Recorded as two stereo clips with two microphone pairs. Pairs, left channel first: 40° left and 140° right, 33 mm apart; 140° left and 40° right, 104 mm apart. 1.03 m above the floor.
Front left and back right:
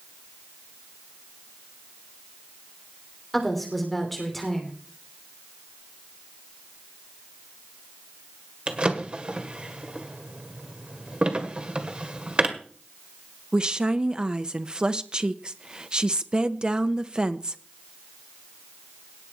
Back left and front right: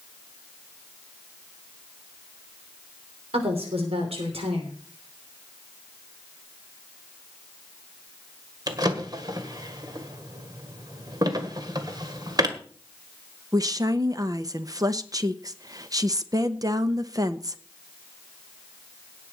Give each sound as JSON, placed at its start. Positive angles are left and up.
{"t": 3.3, "sound": "a woman speaking", "azimuth_deg": -50, "distance_m": 3.0}
{"t": 8.7, "sound": "a drawer", "azimuth_deg": -85, "distance_m": 1.7}
{"t": 13.5, "sound": "a woman speaking", "azimuth_deg": -85, "distance_m": 0.9}